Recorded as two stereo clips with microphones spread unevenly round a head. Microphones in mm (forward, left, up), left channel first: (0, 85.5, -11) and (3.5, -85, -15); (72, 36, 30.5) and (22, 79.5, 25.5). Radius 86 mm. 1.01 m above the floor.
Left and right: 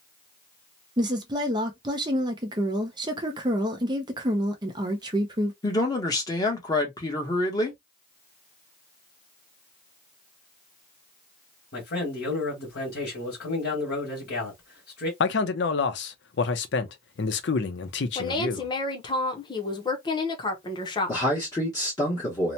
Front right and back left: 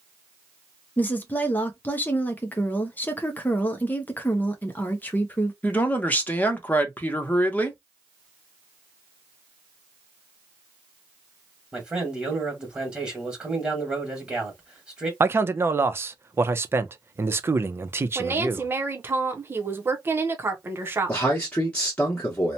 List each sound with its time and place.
1.0 s a woman speaking: 75° right, 0.6 m
5.6 s a man speaking: 25° left, 1.0 m
11.7 s a man speaking: 65° left, 1.3 m
15.2 s a man speaking: 95° left, 0.6 m
18.1 s a woman speaking: 145° left, 0.7 m
21.1 s a man speaking: 25° left, 1.2 m